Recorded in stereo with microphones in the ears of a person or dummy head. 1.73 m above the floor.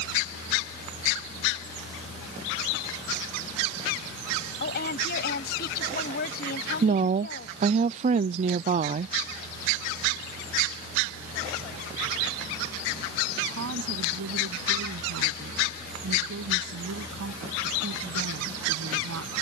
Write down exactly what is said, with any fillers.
Oh, Anne, dear Anne, speak just one word to me and tell me. No, I have friends nearby. Hans had exhibited great intelligence, and it gave me some little comfort to think of them as he was not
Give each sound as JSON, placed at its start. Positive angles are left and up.
{"t": 4.6, "sound": "a woman speaking", "side_deg": 55}
{"t": 6.8, "sound": "a woman speaking", "side_deg": -35}
{"t": 13.5, "sound": "a woman speaking", "side_deg": -85}